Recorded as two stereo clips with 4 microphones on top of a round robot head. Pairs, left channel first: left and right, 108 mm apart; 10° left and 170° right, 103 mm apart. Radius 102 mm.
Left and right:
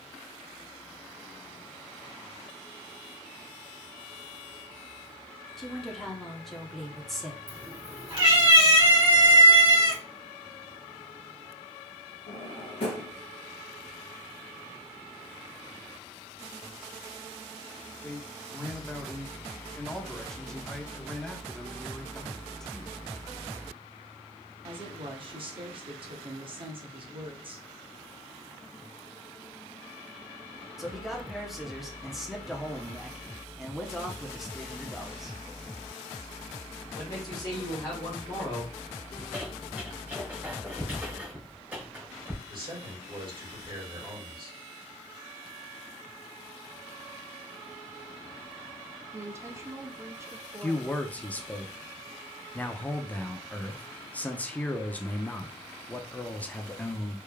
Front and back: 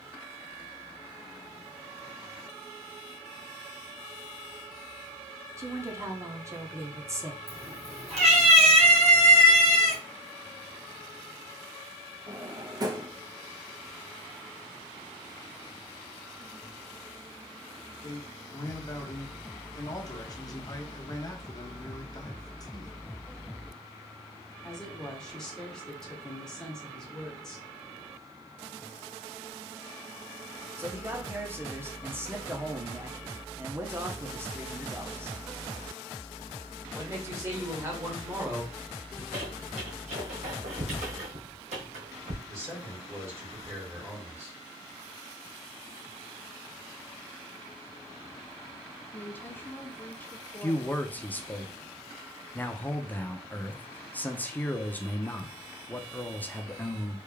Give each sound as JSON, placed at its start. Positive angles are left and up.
{"t": 5.6, "sound": "a woman speaking", "azimuth_deg": 175, "distance_m": 0.9}
{"t": 7.5, "sound": "a cat meowing", "azimuth_deg": -140, "distance_m": 2.5}
{"t": 12.3, "sound": "a drawer", "azimuth_deg": 140, "distance_m": 0.7}
{"t": 18.0, "sound": "a man speaking", "azimuth_deg": 10, "distance_m": 1.2}
{"t": 24.6, "sound": "a woman speaking", "azimuth_deg": -75, "distance_m": 1.3}
{"t": 30.8, "sound": "a man speaking", "azimuth_deg": -175, "distance_m": 0.9}
{"t": 36.9, "sound": "a man speaking", "azimuth_deg": 135, "distance_m": 1.8}
{"t": 39.1, "sound": "a squeak", "azimuth_deg": -170, "distance_m": 1.8}
{"t": 42.5, "sound": "a man speaking", "azimuth_deg": -115, "distance_m": 2.0}
{"t": 49.1, "sound": "a woman speaking", "azimuth_deg": -45, "distance_m": 0.8}
{"t": 50.6, "sound": "a man speaking", "azimuth_deg": 45, "distance_m": 0.7}